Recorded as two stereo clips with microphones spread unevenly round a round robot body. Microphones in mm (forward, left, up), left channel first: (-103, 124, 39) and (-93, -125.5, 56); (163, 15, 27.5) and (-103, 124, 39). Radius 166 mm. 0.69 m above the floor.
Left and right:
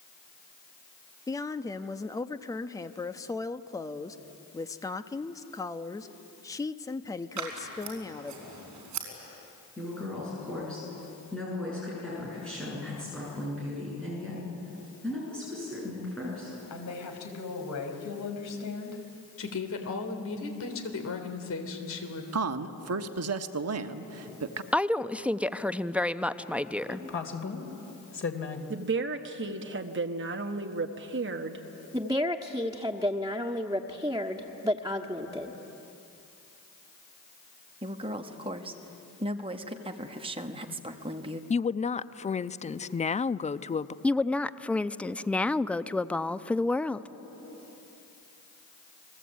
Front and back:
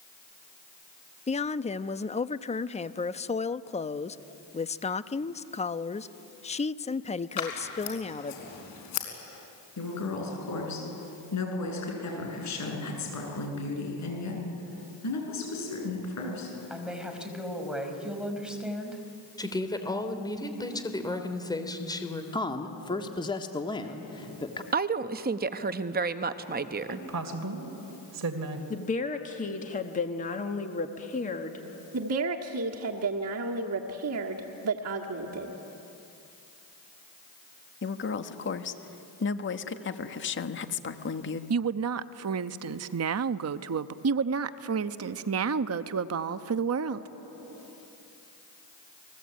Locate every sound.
1.3 s a woman speaking: 30° left, 0.8 m
7.4 s scissors: 55° right, 5 m
9.8 s a woman speaking: 5° left, 8 m
16.7 s a woman speaking: 70° left, 5 m
19.4 s a woman speaking: 55° left, 3 m
22.3 s a man speaking: 95° right, 1.3 m
24.7 s a woman speaking: 175° right, 0.8 m
26.9 s a woman speaking: 125° left, 3 m
28.7 s a woman speaking: 75° right, 1.1 m
31.9 s a woman speaking: 165° right, 1.4 m
37.8 s a woman speaking: 25° right, 1.2 m
41.5 s a woman speaking: 145° left, 0.7 m
44.0 s a woman speaking: 175° left, 0.7 m